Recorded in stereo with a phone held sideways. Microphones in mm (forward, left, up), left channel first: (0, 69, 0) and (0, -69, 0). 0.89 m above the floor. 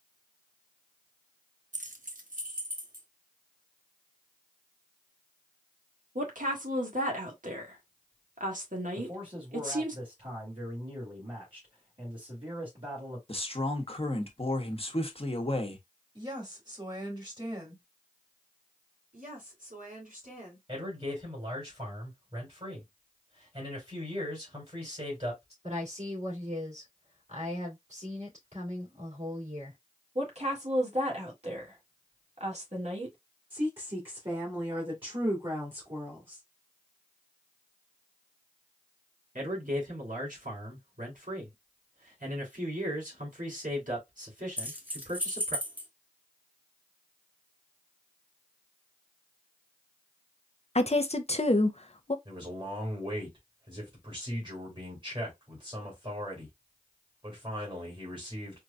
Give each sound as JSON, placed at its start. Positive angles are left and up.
{"t": 1.7, "sound": "keys jangling", "side_deg": -60, "distance_m": 0.5}
{"t": 6.2, "sound": "a woman speaking", "side_deg": -75, "distance_m": 1.4}
{"t": 8.9, "sound": "a man speaking", "side_deg": -40, "distance_m": 2.0}
{"t": 13.3, "sound": "a man speaking", "side_deg": 45, "distance_m": 1.0}
{"t": 16.1, "sound": "a woman speaking", "side_deg": -30, "distance_m": 1.9}
{"t": 19.1, "sound": "a woman speaking", "side_deg": -75, "distance_m": 3.0}
{"t": 20.7, "sound": "a man speaking", "side_deg": -45, "distance_m": 3.0}
{"t": 25.6, "sound": "a woman speaking", "side_deg": -60, "distance_m": 3.0}
{"t": 30.1, "sound": "a woman speaking", "side_deg": -55, "distance_m": 1.8}
{"t": 33.5, "sound": "a woman speaking", "side_deg": -40, "distance_m": 1.9}
{"t": 39.4, "sound": "a man speaking", "side_deg": -80, "distance_m": 2.5}
{"t": 44.6, "sound": "keys jangling", "side_deg": -10, "distance_m": 1.1}
{"t": 50.8, "sound": "a woman speaking", "side_deg": 50, "distance_m": 0.6}
{"t": 52.2, "sound": "a man speaking", "side_deg": -35, "distance_m": 2.0}